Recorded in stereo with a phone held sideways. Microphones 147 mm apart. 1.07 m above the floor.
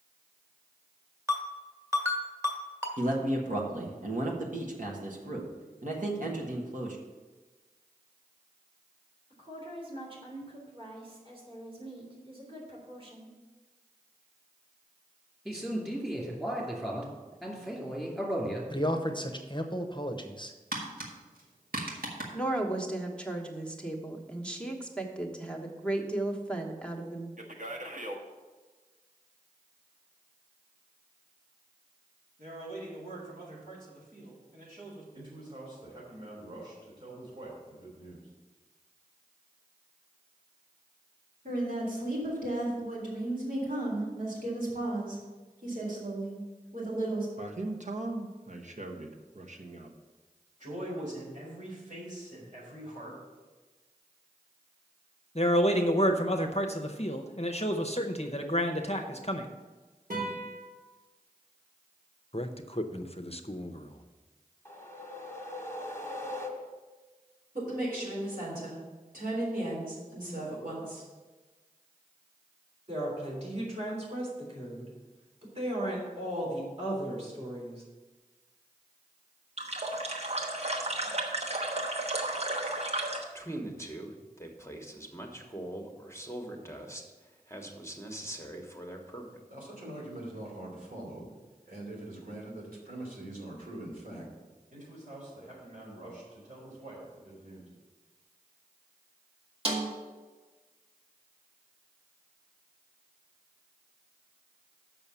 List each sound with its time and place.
1.3 s a ringtone: 20° right (ahead or behind), 1.7 m
3.0 s a man speaking: 60° right (ahead or behind), 1.4 m
9.3 s a woman speaking: 40° right (ahead or behind), 3 m
15.4 s a man speaking: 5° right (ahead or behind), 2.5 m
18.7 s a man speaking: 30° left (ahead or behind), 0.8 m
20.7 s tapping: 80° right, 1.6 m
22.3 s a woman speaking: 5° left (ahead or behind), 1.2 m
27.4 s a man speaking: 60° right (ahead or behind), 1.5 m
32.4 s a man speaking: 75° right (ahead or behind), 3 m
35.1 s a man speaking: 50° right (ahead or behind), 2.5 m
41.5 s a woman speaking: 70° right (ahead or behind), 4 m
47.4 s a man speaking: 55° right (ahead or behind), 1.1 m
50.6 s a man speaking: 60° right (ahead or behind), 4 m
55.4 s a man speaking: 45° left (ahead or behind), 0.7 m
60.1 s a guitar: 80° right, 3.5 m
62.3 s a man speaking: 45° left (ahead or behind), 0.6 m
64.7 s a whoosh: 20° left (ahead or behind), 1.3 m
67.5 s a woman speaking: 75° right (ahead or behind), 4 m
72.9 s a woman speaking: 50° right (ahead or behind), 3.5 m
79.6 s a running tap: 45° right (ahead or behind), 1.1 m
83.3 s a man speaking: 20° left (ahead or behind), 1.2 m
89.5 s a man speaking: 70° right (ahead or behind), 2.5 m
94.7 s a man speaking: 60° right (ahead or behind), 5 m
99.7 s a snare drum: 45° right (ahead or behind), 1.7 m